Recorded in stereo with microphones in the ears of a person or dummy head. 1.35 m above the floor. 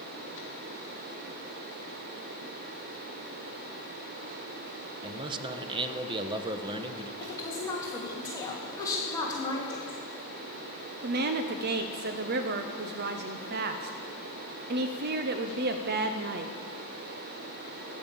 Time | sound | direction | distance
5.0 | a man speaking | 25° right (ahead or behind) | 0.8 m
7.2 | a woman speaking | 20° left (ahead or behind) | 2.5 m
11.0 | a woman speaking | 45° right (ahead or behind) | 0.6 m